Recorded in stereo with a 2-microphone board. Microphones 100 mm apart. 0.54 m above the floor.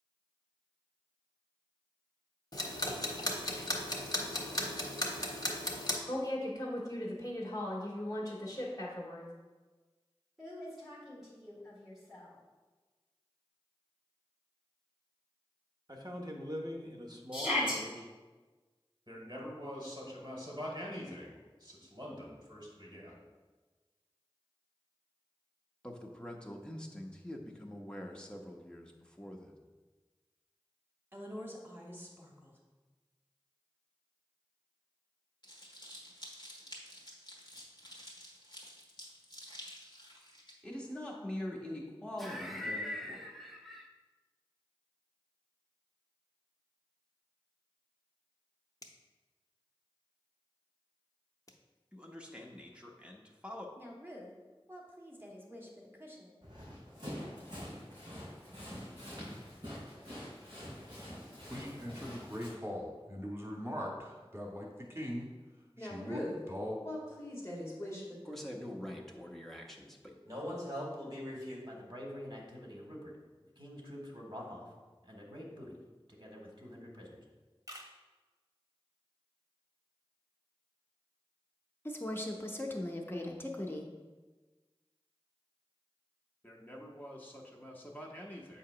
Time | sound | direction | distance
2.5 | ticking | 40° left (ahead or behind) | 0.8 m
6.1 | a woman speaking | 35° left (ahead or behind) | 1.4 m
10.4 | a woman speaking | 5° right (ahead or behind) | 1.6 m
15.9 | a man speaking | 40° right (ahead or behind) | 0.8 m
17.3 | a shout | 10° right (ahead or behind) | 2.5 m
19.1 | a man speaking | 45° right (ahead or behind) | 1.9 m
25.8 | a man speaking | 10° left (ahead or behind) | 0.6 m
31.1 | a woman speaking | 20° right (ahead or behind) | 1.0 m
35.4 | crumpling | 45° left (ahead or behind) | 1.3 m
40.6 | a woman speaking | 10° left (ahead or behind) | 1.0 m
42.2 | laughter | centre (ahead or behind) | 0.7 m
48.8 | a finger snap | 35° left (ahead or behind) | 0.6 m
51.9 | a man speaking | 10° right (ahead or behind) | 0.7 m
53.8 | a woman speaking | 20° right (ahead or behind) | 1.0 m
56.4 | running footsteps | 50° right (ahead or behind) | 1.8 m
61.5 | a man speaking | 25° right (ahead or behind) | 1.0 m
65.8 | a woman speaking | 30° left (ahead or behind) | 1.7 m
68.2 | a man speaking | 5° left (ahead or behind) | 0.7 m
70.2 | a man speaking | 35° right (ahead or behind) | 1.9 m
71.7 | a man speaking | 50° right (ahead or behind) | 1.2 m
77.7 | a camera shutter | 40° right (ahead or behind) | 0.8 m
81.8 | a woman speaking | 25° left (ahead or behind) | 0.6 m
86.4 | a man speaking | 20° left (ahead or behind) | 0.8 m